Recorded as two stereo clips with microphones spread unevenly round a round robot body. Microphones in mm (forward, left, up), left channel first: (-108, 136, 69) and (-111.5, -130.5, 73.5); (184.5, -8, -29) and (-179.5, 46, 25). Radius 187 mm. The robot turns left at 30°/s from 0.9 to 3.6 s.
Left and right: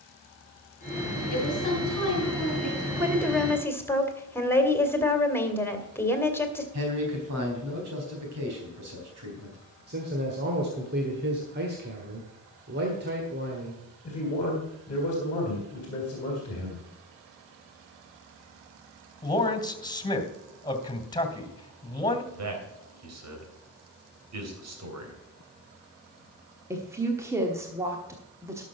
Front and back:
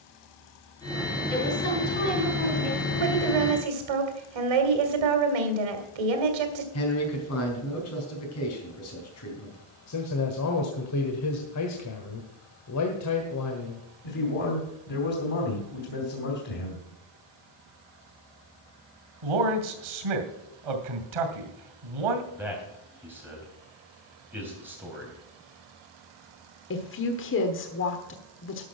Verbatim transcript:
It was some time before we quitted the room as he spoke, and Lady Isabel remained in it, the image of... Henry could find no justification for such treatment. Simpson has almost completed his ice cavern, light-type lining. If he won, there was the money, which meant so much to him. Lawrence Smith of Kentucky won. That, he said, is the story. If few kids walked the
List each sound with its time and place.
1.3 s a woman speaking: 25° left, 6 m; by 2.7 s 15° right, 6 m
2.8 s a woman speaking: 165° right, 2.5 m; by 6.6 s 170° left, 2.5 m
6.7 s a man speaking: 55° right, 4 m
9.9 s a man speaking: 40° right, 1.5 m
14.0 s a man speaking: 25° left, 2.5 m
19.2 s a man speaking: 165° left, 2.5 m
22.3 s a man speaking: 100° right, 3.5 m
26.7 s a woman speaking: 15° right, 1.1 m